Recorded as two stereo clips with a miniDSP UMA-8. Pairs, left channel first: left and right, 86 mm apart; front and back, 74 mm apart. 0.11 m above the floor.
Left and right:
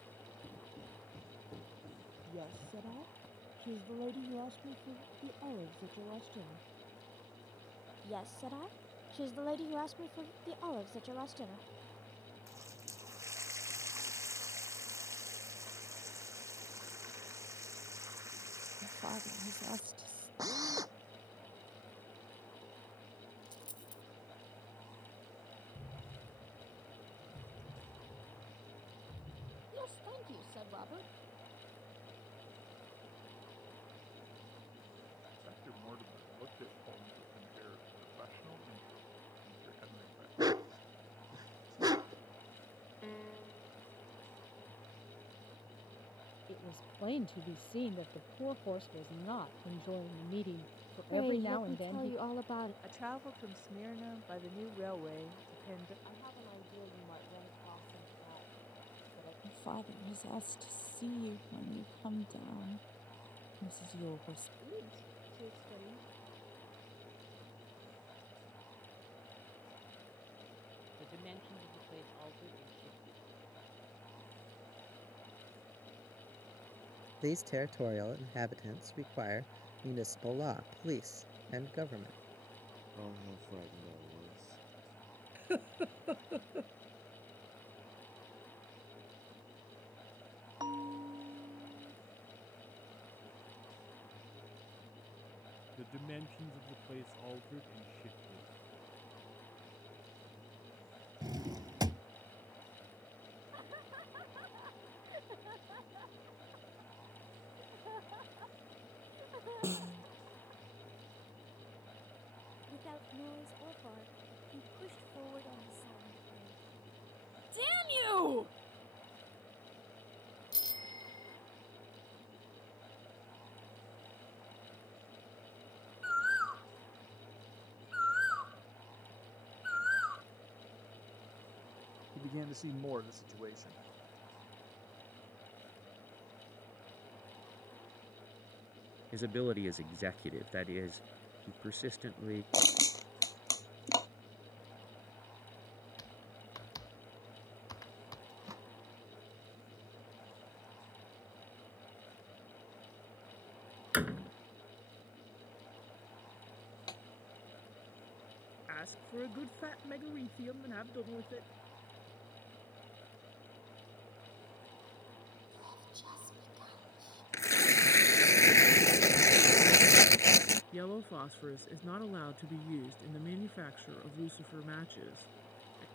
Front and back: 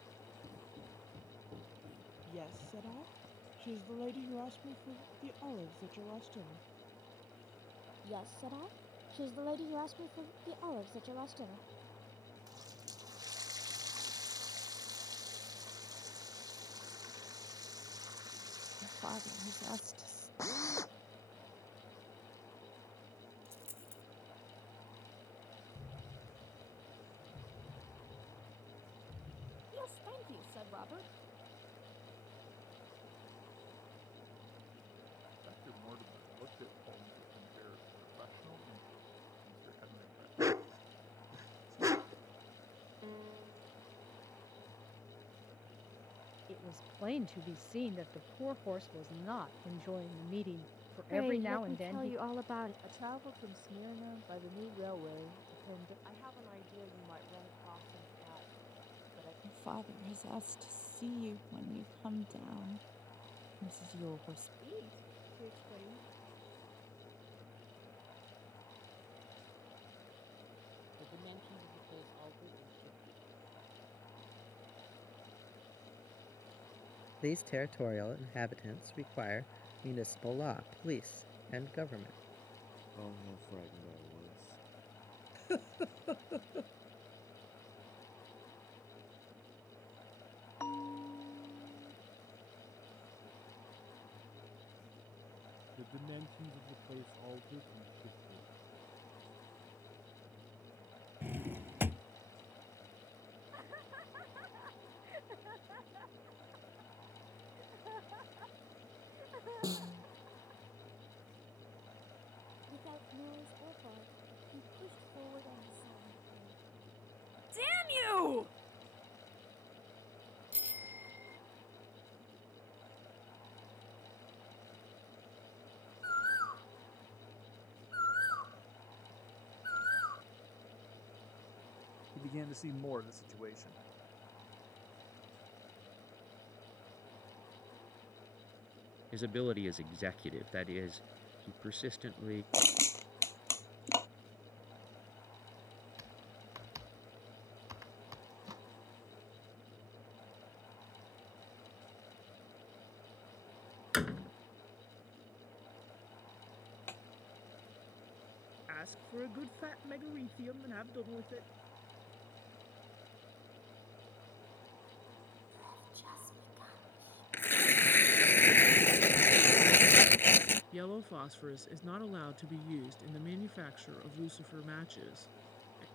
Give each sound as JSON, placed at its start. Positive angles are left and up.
{"t": 0.4, "sound": "footsteps", "azimuth_deg": -170}
{"t": 2.3, "sound": "a woman speaking", "azimuth_deg": -80}
{"t": 8.0, "sound": "a woman speaking", "azimuth_deg": 180}
{"t": 12.5, "sound": "a running tap", "azimuth_deg": -150}
{"t": 18.8, "sound": "a woman speaking", "azimuth_deg": -100}
{"t": 20.4, "sound": "a drill", "azimuth_deg": -45}
{"t": 23.4, "sound": "a dropped coin", "azimuth_deg": 125}
{"t": 25.8, "sound": "an explosion", "azimuth_deg": 45}
{"t": 29.7, "sound": "a woman speaking", "azimuth_deg": -120}
{"t": 35.4, "sound": "a man speaking", "azimuth_deg": -150}
{"t": 40.4, "sound": "a dog barking", "azimuth_deg": -135}
{"t": 43.0, "sound": "a piano", "azimuth_deg": 165}
{"t": 46.5, "sound": "a woman speaking", "azimuth_deg": 100}
{"t": 51.1, "sound": "a woman speaking", "azimuth_deg": 105}
{"t": 52.8, "sound": "a woman speaking", "azimuth_deg": -170}
{"t": 56.0, "sound": "a woman speaking", "azimuth_deg": 105}
{"t": 59.4, "sound": "a woman speaking", "azimuth_deg": 105}
{"t": 64.6, "sound": "a woman speaking", "azimuth_deg": -125}
{"t": 71.0, "sound": "a man speaking", "azimuth_deg": -170}
{"t": 77.2, "sound": "a man speaking", "azimuth_deg": -65}
{"t": 83.0, "sound": "a man speaking", "azimuth_deg": -45}
{"t": 85.3, "sound": "laughter", "azimuth_deg": -30}
{"t": 90.6, "sound": "a bell", "azimuth_deg": -55}
{"t": 95.8, "sound": "a man speaking", "azimuth_deg": 175}
{"t": 101.2, "sound": "a drawer", "azimuth_deg": -120}
{"t": 103.5, "sound": "laughter", "azimuth_deg": -130}
{"t": 109.6, "sound": "a snare drum", "azimuth_deg": -150}
{"t": 112.7, "sound": "a woman speaking", "azimuth_deg": 180}
{"t": 117.5, "sound": "a shout", "azimuth_deg": -120}
{"t": 120.5, "sound": "a bicycle bell", "azimuth_deg": 120}
{"t": 126.0, "sound": "a bird", "azimuth_deg": -10}
{"t": 132.2, "sound": "a man speaking", "azimuth_deg": -50}
{"t": 139.1, "sound": "a man speaking", "azimuth_deg": -120}
{"t": 142.5, "sound": "crushing", "azimuth_deg": 45}
{"t": 146.0, "sound": "typing on a keyboard", "azimuth_deg": 135}
{"t": 148.3, "sound": "a microwave", "azimuth_deg": -145}
{"t": 153.9, "sound": "a door slam", "azimuth_deg": -110}
{"t": 156.9, "sound": "a snare drum", "azimuth_deg": 55}
{"t": 158.7, "sound": "a woman speaking", "azimuth_deg": 135}
{"t": 165.5, "sound": "whispering", "azimuth_deg": -115}
{"t": 167.3, "sound": "tearing paper", "azimuth_deg": 50}
{"t": 170.7, "sound": "a woman speaking", "azimuth_deg": 105}